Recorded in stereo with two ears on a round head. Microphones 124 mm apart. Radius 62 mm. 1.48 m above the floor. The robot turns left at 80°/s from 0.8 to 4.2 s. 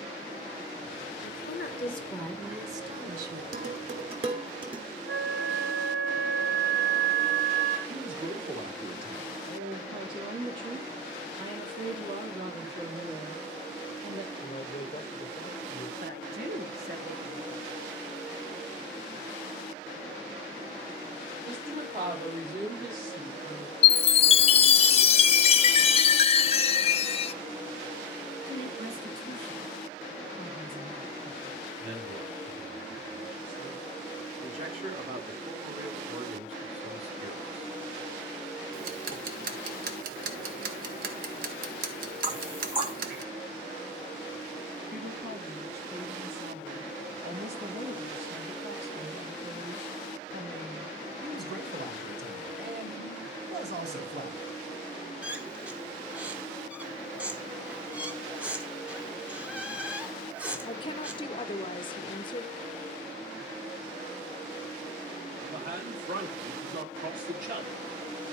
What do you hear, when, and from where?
1.2 s a woman speaking: 95° left, 1.8 m; by 3.4 s 80° right, 1.8 m
3.5 s dishes clattering: 75° right (ahead or behind), 2.5 m; by 4.8 s 40° right (ahead or behind), 2.5 m
5.1 s a flute: 80° right, 2.5 m
7.9 s a man speaking: 65° right (ahead or behind), 3.5 m
9.9 s a woman speaking: 35° right (ahead or behind), 2 m
14.4 s a man speaking: 35° left (ahead or behind), 1.0 m
16.0 s a woman speaking: 70° right (ahead or behind), 2 m
21.4 s a woman speaking: 60° right (ahead or behind), 9.5 m
23.8 s a chime: 45° left (ahead or behind), 0.7 m
28.5 s a woman speaking: 50° right (ahead or behind), 6 m
31.8 s a man speaking: 60° right (ahead or behind), 9.5 m
34.4 s a man speaking: 50° right (ahead or behind), 2.5 m
38.7 s ticking: 75° right (ahead or behind), 1.6 m
42.2 s knocking: 35° right (ahead or behind), 3 m
44.9 s a woman speaking: 80° right, 3 m
51.2 s a man speaking: 85° right, 5.5 m
55.2 s a squeak: 10° right (ahead or behind), 0.9 m
60.6 s a woman speaking: 35° left (ahead or behind), 0.9 m
65.3 s a man speaking: 65° right (ahead or behind), 4 m